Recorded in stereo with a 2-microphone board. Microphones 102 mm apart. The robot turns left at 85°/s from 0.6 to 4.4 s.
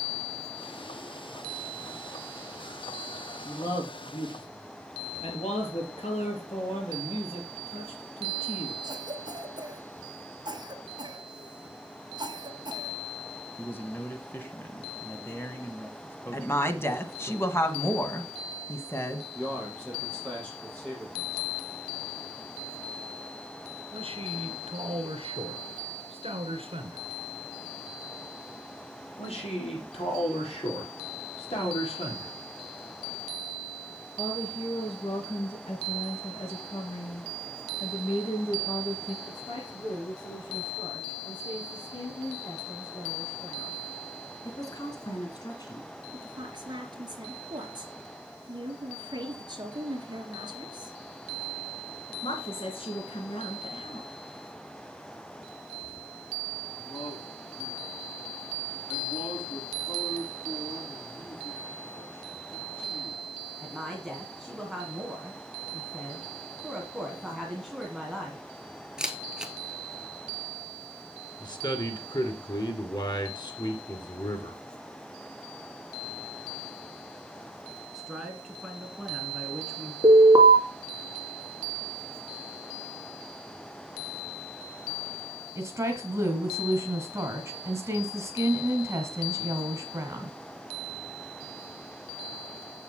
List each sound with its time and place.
3.5 s a man speaking: 165° left, 4 m; by 8.7 s 85° left, 4 m
8.8 s a cough: 40° right (ahead or behind), 1.7 m
13.6 s a man speaking: 20° left (ahead or behind), 1.0 m
16.3 s a woman speaking: 25° left (ahead or behind), 1.2 m
19.4 s a man speaking: 10° left (ahead or behind), 6 m
23.9 s a man speaking: 60° right (ahead or behind), 2.5 m
29.2 s a man speaking: 70° left (ahead or behind), 5 m
34.2 s a woman speaking: 65° left (ahead or behind), 3.5 m
39.2 s a woman speaking: 50° left (ahead or behind), 5 m
44.5 s a woman speaking: 40° left (ahead or behind), 3 m
46.1 s a woman speaking: 40° right (ahead or behind), 3 m
52.2 s a woman speaking: 60° left (ahead or behind), 2 m
56.7 s a man speaking: 55° left (ahead or behind), 6.5 m
63.6 s a woman speaking: centre (ahead or behind), 2 m
69.0 s a camera shutter: 5° right (ahead or behind), 1.3 m
71.4 s a man speaking: 40° left (ahead or behind), 2.5 m
78.0 s a man speaking: centre (ahead or behind), 2.5 m
80.0 s an alarm: 45° right (ahead or behind), 2.5 m
85.5 s a woman speaking: 25° right (ahead or behind), 1.8 m